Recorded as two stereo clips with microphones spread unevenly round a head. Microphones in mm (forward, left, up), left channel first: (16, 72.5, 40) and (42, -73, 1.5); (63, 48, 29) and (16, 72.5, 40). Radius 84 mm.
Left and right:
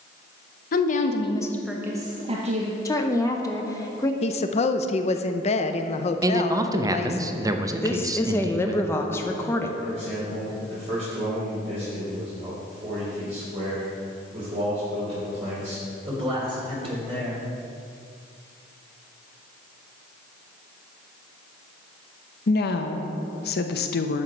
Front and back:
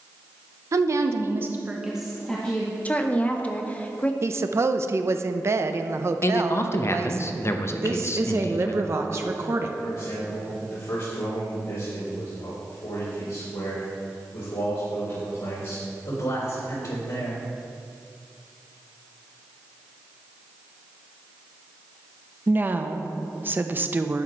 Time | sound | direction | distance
0.7 | a woman speaking | 135° left | 1.2 m
2.9 | a woman speaking | 25° left | 1.6 m
4.2 | a woman speaking | 145° left | 0.7 m
6.2 | a man speaking | 25° right | 0.9 m
7.8 | a woman speaking | 175° right | 0.8 m
9.8 | a man speaking | 35° right | 4.5 m
16.1 | a man speaking | 25° right | 4 m
22.5 | a woman speaking | 95° left | 1.1 m